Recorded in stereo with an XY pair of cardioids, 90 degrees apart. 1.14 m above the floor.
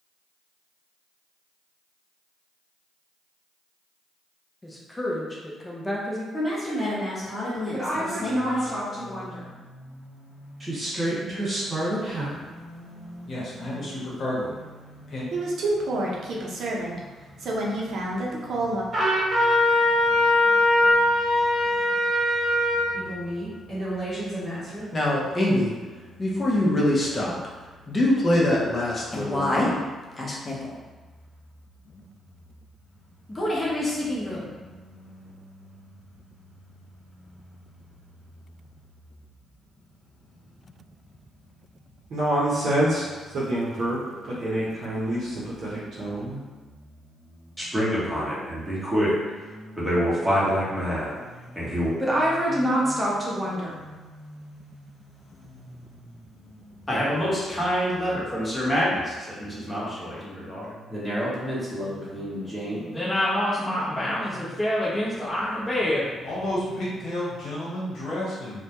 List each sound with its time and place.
4.6 s a woman speaking: 15° left, 0.6 m
6.3 s a woman speaking: straight ahead, 1.0 m
7.7 s a woman speaking: 15° right, 0.9 m
10.6 s a woman speaking: 25° right, 1.4 m
13.3 s a man speaking: 55° left, 1.0 m
15.3 s a woman speaking: 70° right, 0.6 m
18.9 s a trumpet: 25° right, 1.3 m
22.9 s a woman speaking: 25° right, 1.2 m
24.9 s a man speaking: 35° left, 0.6 m
29.1 s a woman speaking: 30° left, 0.7 m
33.3 s a woman speaking: 20° left, 0.9 m
42.1 s a man speaking: 65° right, 0.7 m
47.6 s a man speaking: 5° right, 0.9 m
52.0 s a woman speaking: 15° right, 0.8 m
56.9 s a man speaking: 15° left, 1.0 m
60.9 s a man speaking: 10° right, 1.0 m
62.9 s a woman speaking: 10° left, 0.7 m
66.2 s a man speaking: 65° left, 0.9 m